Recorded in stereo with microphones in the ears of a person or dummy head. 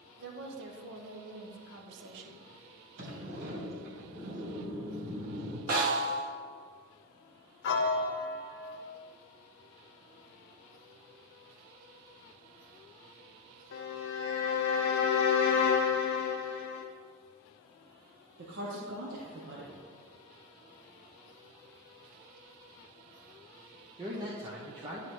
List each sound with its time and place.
0.2 s a woman speaking: 60° right (ahead or behind), 1.2 m
3.0 s a sliding door: 65° right (ahead or behind), 3 m
5.7 s a snare drum: 65° right (ahead or behind), 2 m
7.6 s a piano: 70° left (ahead or behind), 0.8 m
13.7 s a violin: 50° left (ahead or behind), 0.8 m
18.4 s a woman speaking: 55° right (ahead or behind), 1.1 m
24.0 s a man speaking: 25° right (ahead or behind), 0.6 m